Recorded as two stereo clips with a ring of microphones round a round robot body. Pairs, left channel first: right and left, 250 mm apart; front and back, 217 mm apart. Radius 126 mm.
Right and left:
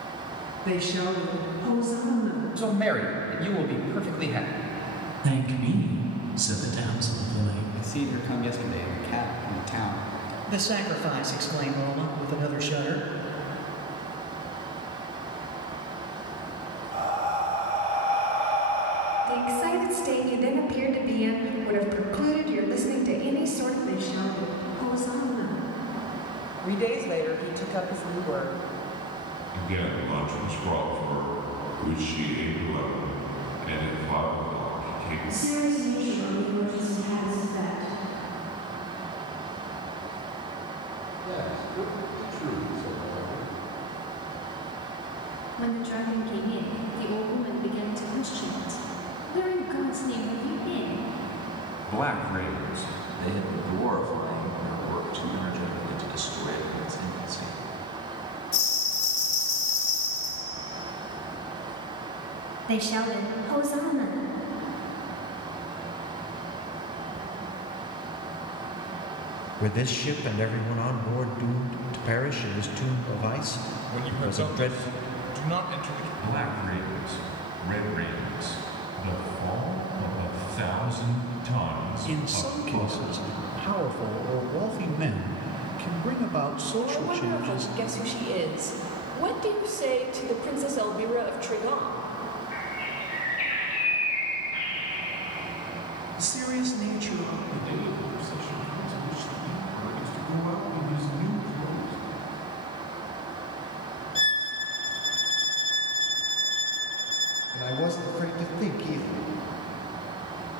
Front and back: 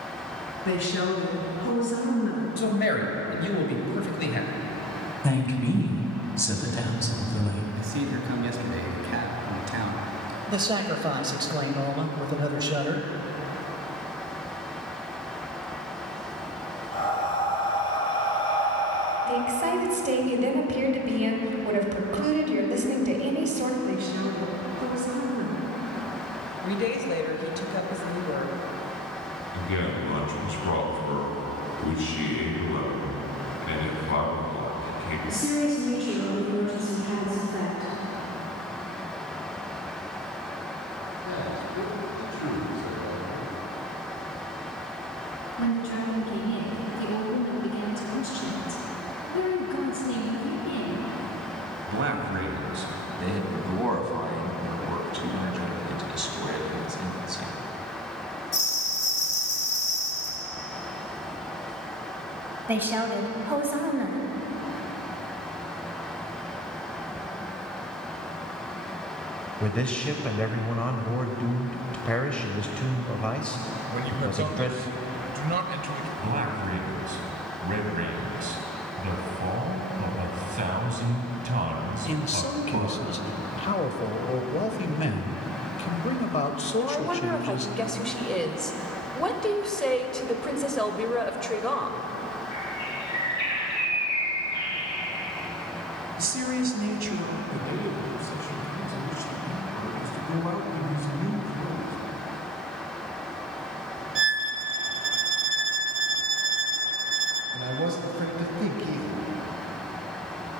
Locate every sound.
0.7 s a woman speaking: 35° left, 3.5 m
2.6 s a man speaking: 5° left, 2.0 m
5.2 s a woman speaking: 75° left, 2.5 m
7.7 s a man speaking: 150° right, 1.8 m
10.5 s a man speaking: 120° left, 1.7 m
16.9 s breathing: 50° left, 1.7 m
19.2 s a woman speaking: 130° left, 2 m
23.9 s a woman speaking: 125° right, 3 m
26.6 s a woman speaking: 10° right, 1.5 m
29.5 s a man speaking: 30° left, 3.5 m
35.3 s a woman speaking: 90° left, 4 m
41.2 s a man speaking: 10° left, 4.5 m
45.6 s a woman speaking: 40° right, 3.5 m
51.9 s a man speaking: 170° right, 1.7 m
53.2 s a man speaking: 95° left, 2.5 m
58.5 s a bell: 50° right, 4.5 m
62.7 s a woman speaking: 100° left, 2 m
69.6 s a man speaking: 80° right, 1.0 m
73.9 s a man speaking: 145° left, 1.2 m
76.2 s a man speaking: 130° left, 2.5 m
82.0 s a man speaking: 45° left, 1.1 m
86.8 s a woman speaking: 85° left, 1.3 m
92.5 s a bird: 30° right, 3.5 m
96.2 s a woman speaking: 135° left, 1.9 m
97.5 s a man speaking: 80° left, 3 m
104.2 s a violin: 155° right, 0.9 m
107.5 s a man speaking: 135° right, 1.5 m